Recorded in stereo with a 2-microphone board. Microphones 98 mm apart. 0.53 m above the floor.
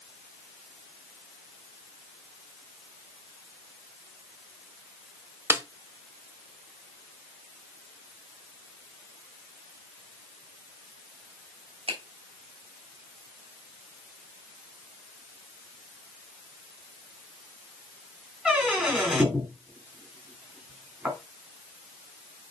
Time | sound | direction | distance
5.5 | a snare drum | 25° right (ahead or behind) | 0.9 m
11.9 | a finger snap | 70° right (ahead or behind) | 3 m
18.4 | a squeak | 5° right (ahead or behind) | 3 m